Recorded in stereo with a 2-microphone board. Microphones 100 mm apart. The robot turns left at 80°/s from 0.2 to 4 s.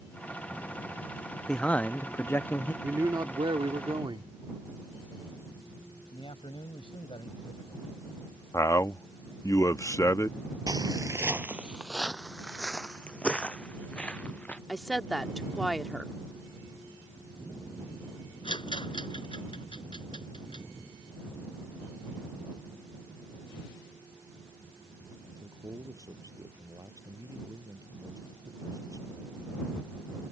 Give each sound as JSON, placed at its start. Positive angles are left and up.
{"t": 1.5, "sound": "a man speaking", "side_deg": 5}
{"t": 2.8, "sound": "a man speaking", "azimuth_deg": -20}
{"t": 6.1, "sound": "a man speaking", "side_deg": 65}
{"t": 8.5, "sound": "a man speaking", "side_deg": 30}
{"t": 10.7, "sound": "footsteps", "side_deg": -40}
{"t": 14.7, "sound": "a woman speaking", "side_deg": 5}
{"t": 18.4, "sound": "a rattle", "side_deg": 55}
{"t": 25.2, "sound": "a man speaking", "side_deg": -35}